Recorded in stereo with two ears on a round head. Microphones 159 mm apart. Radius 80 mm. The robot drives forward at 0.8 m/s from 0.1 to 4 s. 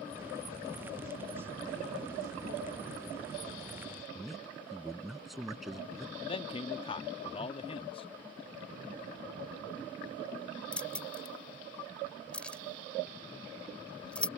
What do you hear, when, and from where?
4.2 s a man speaking: centre (ahead or behind)
6.2 s a man speaking: 30° left (ahead or behind)
10.7 s keys jangling: 5° left (ahead or behind)